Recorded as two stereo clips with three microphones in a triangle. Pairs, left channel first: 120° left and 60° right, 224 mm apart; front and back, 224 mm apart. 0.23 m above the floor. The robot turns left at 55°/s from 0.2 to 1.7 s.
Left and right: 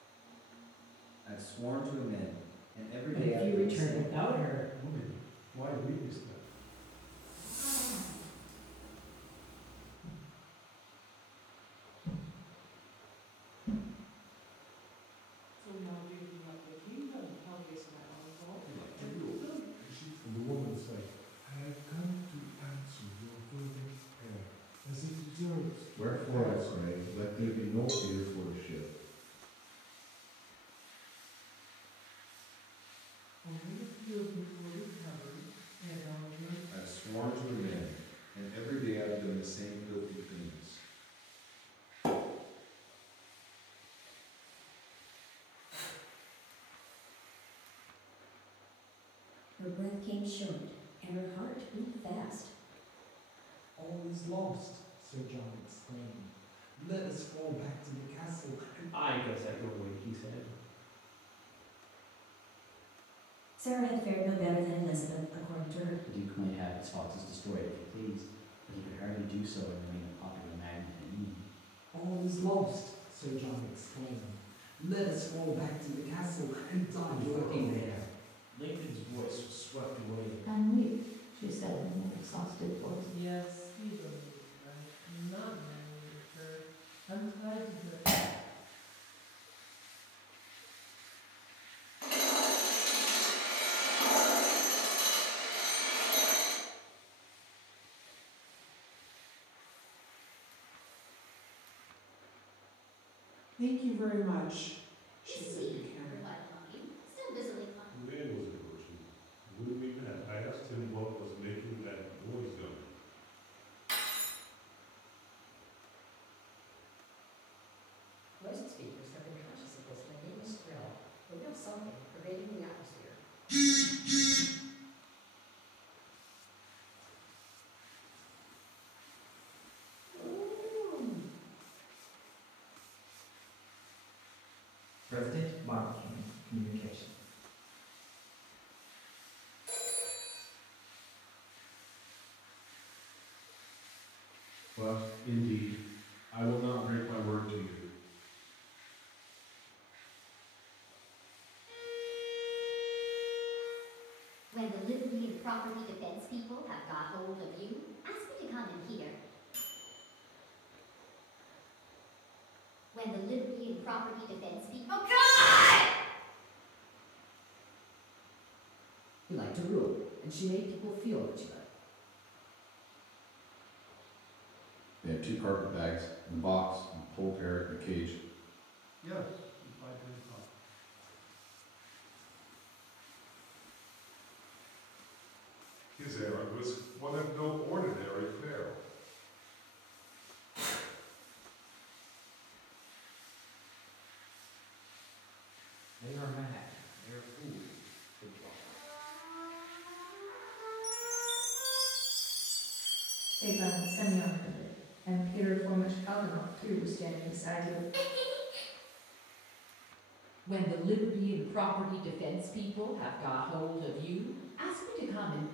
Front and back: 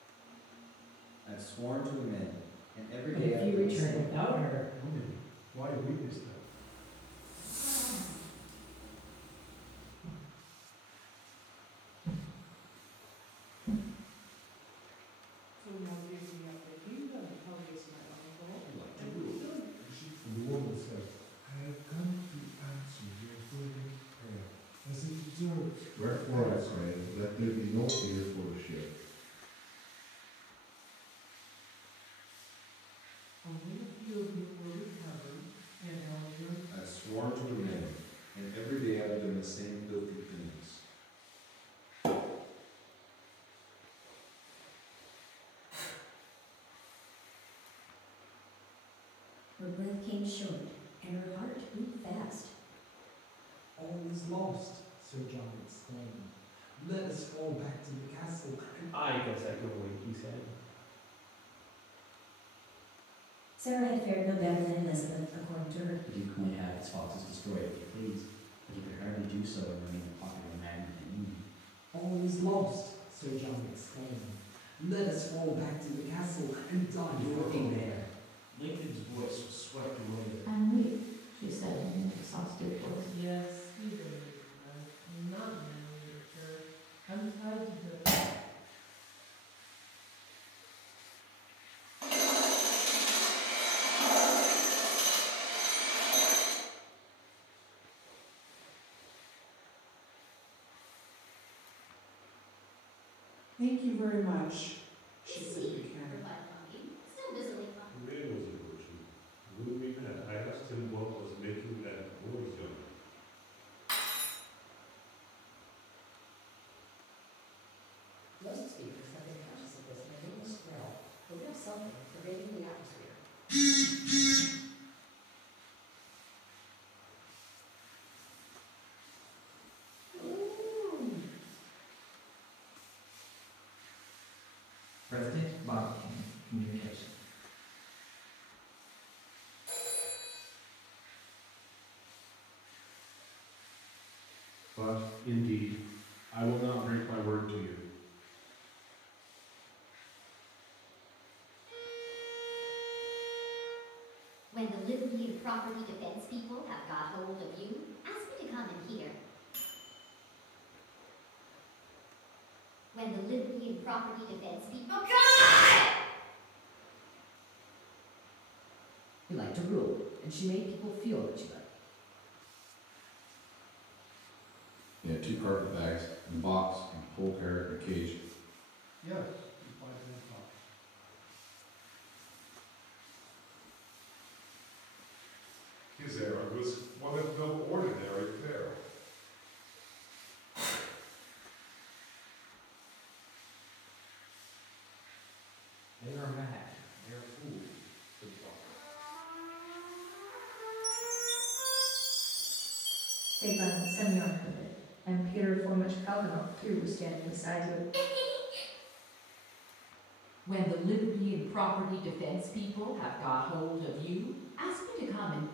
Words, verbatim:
I've sworn to amend, and every day I... But if you return without her... Why read this stuff? So now giving up the kingdom, how is my uncle? And the woman said, I have come to answer your fervent prayer, as it deserves. Wherefore I say, let there be no fear for the ship. Only a few of you will recover, and however... I've sworn to amend, and every day I've done the same filthy things. Her breath came short, and her heart beat fast. All is lost, Sir John exclaimed. Let us fall back to the castle. I guess I go away, he said. Sarah had fared no better than Elizabeth, according to her. The Duke might have his foxes destroyed if he pleased, but he could hardly do so and remain a popular man with an ease. All is lost, Sir John exclaimed. Let us fall back to the castle and die looking there. Lincoln's voice was swept away. And we, she said in an exhausted voice. Yes, he did. Not many, sir. I'm tired of it. Thank you very much, she said mechanically. Still busily fun. Where was it, Roshi? When we met, I asked him what was making that noise on him. Most speakers have been conscious of this nameless thrill, a real something pervading the atmosphere. President Barbicane Communication. But, indeed, I will not break my word to you. When the Liberty and Property Defense people have got hold of you, ask me to come in here. When the Liberty and Property Defense people... Oh, God! You like to rule, and she made people feel that you like. They have two carpet bags, and a box, and a pole carrot, and a cage. Yes, five minutes off. His errand was one of no ordinary fare. They are mad. They are fools. Stepan Semyonovich and Peter Fomitch Kalganov, too, were standing beside you. When the Liberty and Property Defense people have got hold of you, ask me to come and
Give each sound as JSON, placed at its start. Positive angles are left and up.
{"t": 1.2, "sound": "a man speaking", "azimuth_deg": -5, "distance_m": 1.0}
{"t": 3.1, "sound": "a woman speaking", "azimuth_deg": 165, "distance_m": 1.4}
{"t": 4.8, "sound": "a man speaking", "azimuth_deg": -80, "distance_m": 1.3}
{"t": 6.4, "sound": "a zipper", "azimuth_deg": -25, "distance_m": 1.0}
{"t": 10.0, "sound": "a whoosh", "azimuth_deg": 115, "distance_m": 0.9}
{"t": 15.6, "sound": "a woman speaking", "azimuth_deg": 180, "distance_m": 1.7}
{"t": 18.7, "sound": "a man speaking", "azimuth_deg": 35, "distance_m": 1.5}
{"t": 20.2, "sound": "a man speaking", "azimuth_deg": -135, "distance_m": 1.1}
{"t": 26.0, "sound": "a man speaking", "azimuth_deg": 140, "distance_m": 2.0}
{"t": 27.9, "sound": "a cowbell", "azimuth_deg": -145, "distance_m": 0.6}
{"t": 33.4, "sound": "a woman speaking", "azimuth_deg": 140, "distance_m": 1.8}
{"t": 36.7, "sound": "a man speaking", "azimuth_deg": 15, "distance_m": 1.0}
{"t": 42.0, "sound": "a splash", "azimuth_deg": -125, "distance_m": 0.5}
{"t": 45.7, "sound": "breathing", "azimuth_deg": 110, "distance_m": 0.5}
{"t": 49.6, "sound": "a woman speaking", "azimuth_deg": -35, "distance_m": 1.3}
{"t": 53.8, "sound": "a man speaking", "azimuth_deg": 145, "distance_m": 1.4}
{"t": 58.9, "sound": "a woman speaking", "azimuth_deg": 120, "distance_m": 1.5}
{"t": 63.6, "sound": "a woman speaking", "azimuth_deg": 60, "distance_m": 1.2}
{"t": 66.1, "sound": "a man speaking", "azimuth_deg": -130, "distance_m": 1.2}
{"t": 71.9, "sound": "a man speaking", "azimuth_deg": -135, "distance_m": 1.8}
{"t": 77.1, "sound": "a man speaking", "azimuth_deg": 135, "distance_m": 1.3}
{"t": 80.5, "sound": "a woman speaking", "azimuth_deg": 145, "distance_m": 1.9}
{"t": 83.1, "sound": "a woman speaking", "azimuth_deg": 140, "distance_m": 1.9}
{"t": 88.0, "sound": "breaking glass", "azimuth_deg": -140, "distance_m": 1.3}
{"t": 92.0, "sound": "hammering", "azimuth_deg": 135, "distance_m": 0.5}
{"t": 103.6, "sound": "a woman speaking", "azimuth_deg": 110, "distance_m": 1.4}
{"t": 105.2, "sound": "a woman speaking", "azimuth_deg": -45, "distance_m": 1.3}
{"t": 107.9, "sound": "a man speaking", "azimuth_deg": -70, "distance_m": 1.2}
{"t": 113.9, "sound": "cutlery clinking", "azimuth_deg": -110, "distance_m": 1.2}
{"t": 118.4, "sound": "a man speaking", "azimuth_deg": -145, "distance_m": 1.7}
{"t": 123.5, "sound": "a phone buzzing", "azimuth_deg": 75, "distance_m": 0.9}
{"t": 130.1, "sound": "a cat meowing", "azimuth_deg": 130, "distance_m": 0.8}
{"t": 135.1, "sound": "a man speaking", "azimuth_deg": -65, "distance_m": 1.8}
{"t": 139.7, "sound": "a phone ringing", "azimuth_deg": -145, "distance_m": 0.9}
{"t": 144.8, "sound": "a man speaking", "azimuth_deg": 110, "distance_m": 1.2}
{"t": 151.7, "sound": "a violin", "azimuth_deg": -160, "distance_m": 1.4}
{"t": 154.5, "sound": "a woman speaking", "azimuth_deg": -130, "distance_m": 1.2}
{"t": 159.5, "sound": "a microwave", "azimuth_deg": 110, "distance_m": 1.2}
{"t": 162.9, "sound": "a woman speaking", "azimuth_deg": -165, "distance_m": 1.7}
{"t": 164.9, "sound": "a shout", "azimuth_deg": 30, "distance_m": 1.2}
{"t": 169.3, "sound": "a man speaking", "azimuth_deg": -100, "distance_m": 0.9}
{"t": 175.0, "sound": "a man speaking", "azimuth_deg": -170, "distance_m": 1.0}
{"t": 179.0, "sound": "a man speaking", "azimuth_deg": -145, "distance_m": 1.9}
{"t": 186.0, "sound": "a man speaking", "azimuth_deg": -160, "distance_m": 1.8}
{"t": 190.6, "sound": "breathing", "azimuth_deg": -110, "distance_m": 1.2}
{"t": 196.0, "sound": "a man speaking", "azimuth_deg": 120, "distance_m": 1.7}
{"t": 198.6, "sound": "a trumpet", "azimuth_deg": 165, "distance_m": 1.0}
{"t": 200.8, "sound": "a chime", "azimuth_deg": 150, "distance_m": 1.1}
{"t": 203.3, "sound": "a woman speaking", "azimuth_deg": 100, "distance_m": 1.1}
{"t": 207.9, "sound": "a giggle", "azimuth_deg": -135, "distance_m": 1.1}
{"t": 210.5, "sound": "a woman speaking", "azimuth_deg": -55, "distance_m": 1.8}